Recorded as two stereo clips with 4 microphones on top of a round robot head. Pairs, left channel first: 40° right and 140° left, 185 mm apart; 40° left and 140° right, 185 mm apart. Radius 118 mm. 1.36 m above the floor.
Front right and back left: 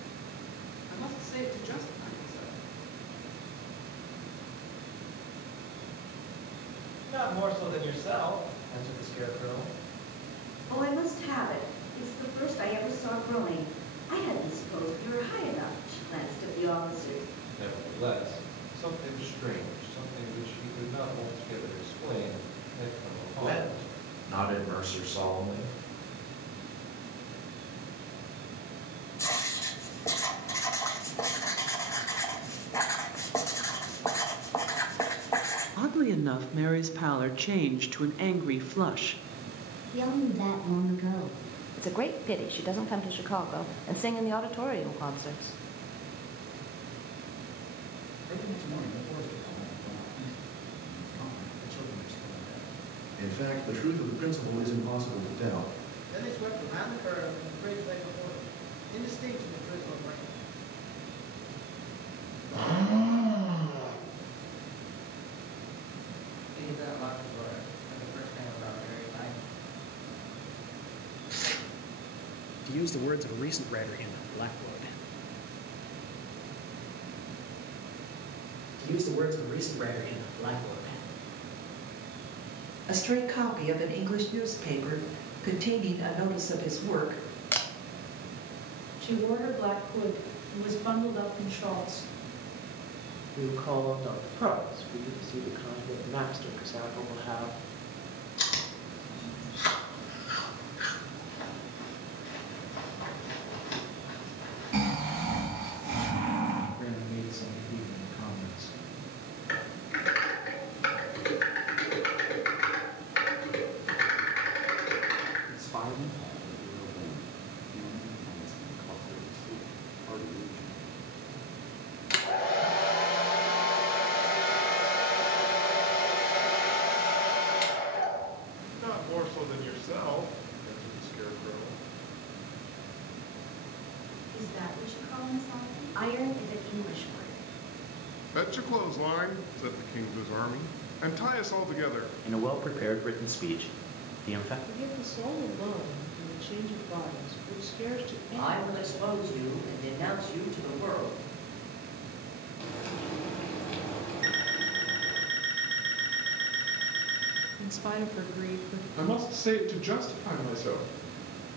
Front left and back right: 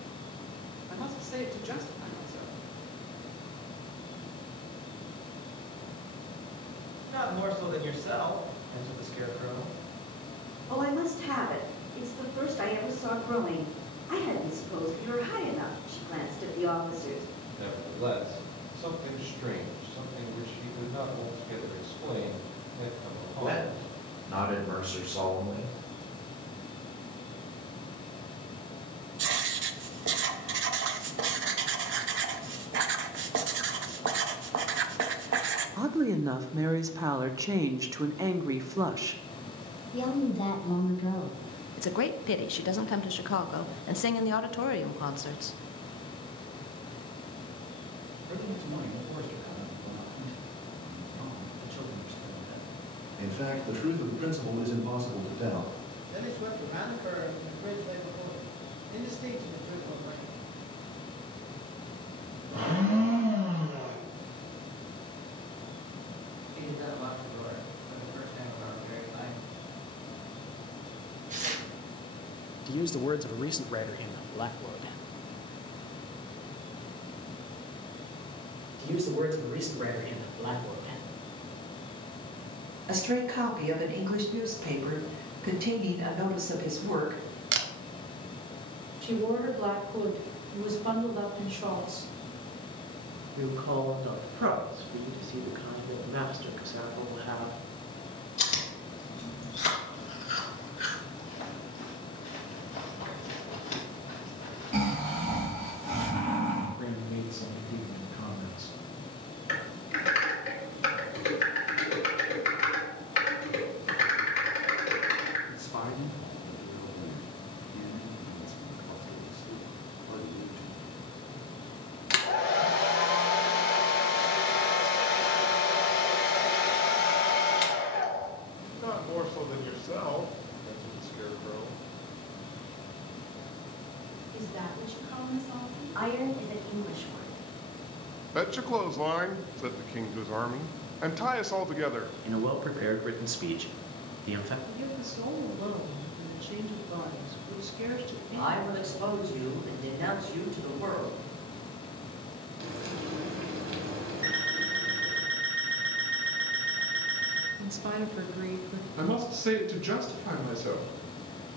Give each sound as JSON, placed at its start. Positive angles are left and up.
{"t": 0.9, "sound": "a man speaking", "azimuth_deg": -50, "distance_m": 2.5}
{"t": 7.0, "sound": "a man speaking", "azimuth_deg": -160, "distance_m": 3.0}
{"t": 10.7, "sound": "a woman speaking", "azimuth_deg": -50, "distance_m": 2.5}
{"t": 17.6, "sound": "a man speaking", "azimuth_deg": 180, "distance_m": 5.0}
{"t": 23.4, "sound": "a man speaking", "azimuth_deg": 140, "distance_m": 1.9}
{"t": 29.2, "sound": "writing", "azimuth_deg": -115, "distance_m": 0.6}
{"t": 35.8, "sound": "a woman speaking", "azimuth_deg": 150, "distance_m": 0.8}
{"t": 39.9, "sound": "a woman speaking", "azimuth_deg": 105, "distance_m": 1.5}
{"t": 41.8, "sound": "a woman speaking", "azimuth_deg": 40, "distance_m": 0.7}
{"t": 48.3, "sound": "a man speaking", "azimuth_deg": 165, "distance_m": 3.0}
{"t": 53.2, "sound": "a man speaking", "azimuth_deg": 165, "distance_m": 3.0}
{"t": 56.1, "sound": "a man speaking", "azimuth_deg": 170, "distance_m": 2.0}
{"t": 62.5, "sound": "a blender", "azimuth_deg": 175, "distance_m": 3.5}
{"t": 66.5, "sound": "a man speaking", "azimuth_deg": 170, "distance_m": 3.5}
{"t": 71.3, "sound": "tearing paper", "azimuth_deg": 175, "distance_m": 1.4}
{"t": 72.7, "sound": "a man speaking", "azimuth_deg": -20, "distance_m": 0.5}
{"t": 78.8, "sound": "a man speaking", "azimuth_deg": 165, "distance_m": 5.0}
{"t": 82.9, "sound": "a woman speaking", "azimuth_deg": 180, "distance_m": 2.5}
{"t": 87.5, "sound": "a camera shutter", "azimuth_deg": -120, "distance_m": 1.0}
{"t": 89.0, "sound": "a woman speaking", "azimuth_deg": 160, "distance_m": 4.0}
{"t": 93.4, "sound": "a woman speaking", "azimuth_deg": -155, "distance_m": 1.7}
{"t": 98.4, "sound": "chewing", "azimuth_deg": -15, "distance_m": 2.0}
{"t": 104.7, "sound": "snoring", "azimuth_deg": 170, "distance_m": 3.0}
{"t": 106.8, "sound": "a man speaking", "azimuth_deg": 0, "distance_m": 1.4}
{"t": 109.5, "sound": "typing on a keyboard", "azimuth_deg": -10, "distance_m": 2.5}
{"t": 115.5, "sound": "a man speaking", "azimuth_deg": 60, "distance_m": 1.0}
{"t": 122.1, "sound": "a hair dryer", "azimuth_deg": 0, "distance_m": 0.8}
{"t": 128.7, "sound": "a man speaking", "azimuth_deg": 110, "distance_m": 1.4}
{"t": 134.3, "sound": "a woman speaking", "azimuth_deg": 155, "distance_m": 3.5}
{"t": 135.9, "sound": "a woman speaking", "azimuth_deg": 145, "distance_m": 3.0}
{"t": 138.3, "sound": "a man speaking", "azimuth_deg": -50, "distance_m": 0.7}
{"t": 142.2, "sound": "a man speaking", "azimuth_deg": -120, "distance_m": 1.1}
{"t": 144.7, "sound": "a woman speaking", "azimuth_deg": -160, "distance_m": 2.0}
{"t": 148.3, "sound": "a man speaking", "azimuth_deg": 180, "distance_m": 4.0}
{"t": 152.6, "sound": "frying", "azimuth_deg": -125, "distance_m": 2.0}
{"t": 154.2, "sound": "an alarm clock", "azimuth_deg": 145, "distance_m": 2.5}
{"t": 157.6, "sound": "a woman speaking", "azimuth_deg": 180, "distance_m": 0.9}
{"t": 159.0, "sound": "a man speaking", "azimuth_deg": -170, "distance_m": 2.5}